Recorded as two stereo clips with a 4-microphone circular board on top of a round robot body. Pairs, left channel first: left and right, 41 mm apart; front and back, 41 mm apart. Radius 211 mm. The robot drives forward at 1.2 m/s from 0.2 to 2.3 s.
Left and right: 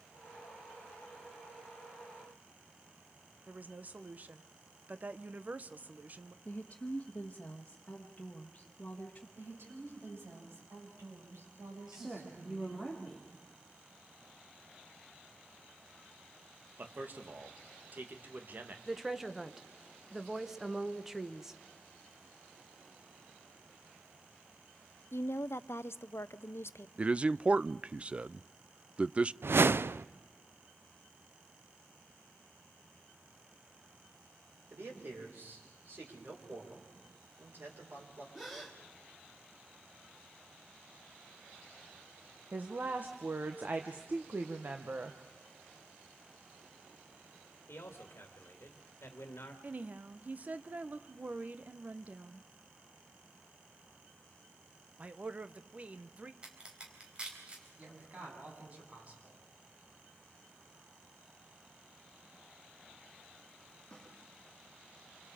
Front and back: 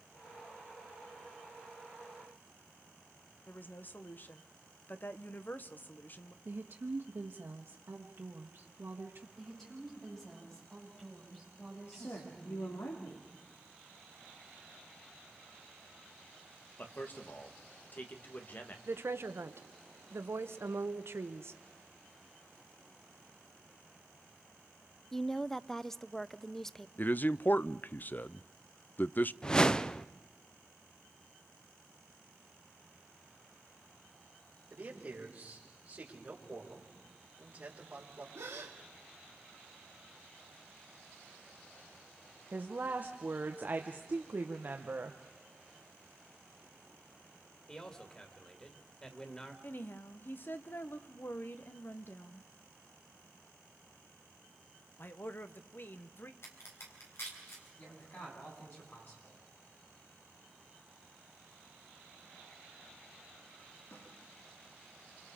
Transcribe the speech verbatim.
There was no solution, but that universal solution. They had turned themselves outdoors while their tr- they had turned themselves outdoors while their Sir, you alarmed me. But first of all, take it to a Gemek. The treasure hunt. The voice among the trees. You know that that is the work of the newspaper. It is important, he said, that this... He appears, seeking no quarrel, intent upon plucking. His last words I distinctly remember. He also calculated that when Nar... Anyhow, he said that I looked worried and run down. By order of the Queen, three... Yet with God, all things are possible.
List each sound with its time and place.
3.5 s a woman speaking: 40° right, 1.2 m
6.5 s a woman speaking: 155° left, 1.3 m
9.3 s a woman speaking: 80° right, 9 m
11.9 s a woman speaking: 15° right, 3 m
16.8 s a man speaking: 45° right, 2 m
18.9 s a woman speaking: 170° right, 1.3 m
25.1 s a woman speaking: 80° left, 0.6 m
27.0 s a man speaking: 35° right, 0.6 m
29.4 s a whoosh: 70° right, 0.6 m
34.7 s a man speaking: 125° right, 5.5 m
38.4 s a gasp: 175° right, 1.3 m
42.5 s a woman speaking: 135° right, 1.0 m
47.7 s a man speaking: 65° left, 2 m
49.6 s a woman speaking: 40° right, 1.0 m
55.0 s a man speaking: 35° right, 1.2 m
56.4 s a crack: 20° right, 4 m
57.8 s a man speaking: 35° right, 9 m
63.9 s a snare drum: 15° left, 9 m